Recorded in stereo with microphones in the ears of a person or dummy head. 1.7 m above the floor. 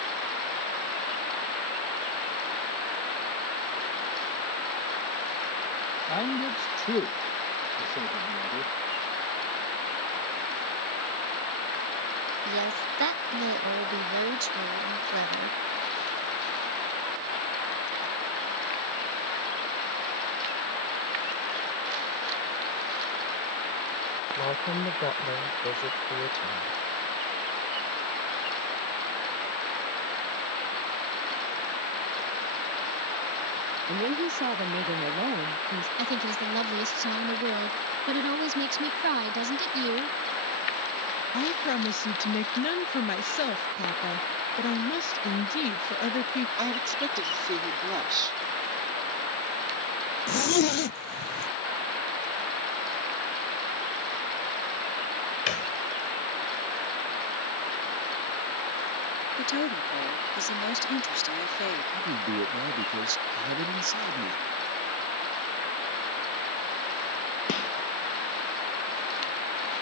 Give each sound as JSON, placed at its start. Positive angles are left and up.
{"t": 6.1, "sound": "a man speaking", "side_deg": 20}
{"t": 12.4, "sound": "a woman speaking", "side_deg": -80}
{"t": 24.4, "sound": "a woman speaking", "side_deg": 25}
{"t": 33.9, "sound": "a woman speaking", "side_deg": -55}
{"t": 36.0, "sound": "a woman speaking", "side_deg": -65}
{"t": 41.3, "sound": "a woman speaking", "side_deg": 45}
{"t": 46.6, "sound": "a woman speaking", "side_deg": -25}
{"t": 50.3, "sound": "a zipper", "side_deg": 55}
{"t": 55.5, "sound": "a thud", "side_deg": 45}
{"t": 59.4, "sound": "a woman speaking", "side_deg": 70}
{"t": 61.9, "sound": "a man speaking", "side_deg": -80}
{"t": 67.5, "sound": "a gunshot", "side_deg": 40}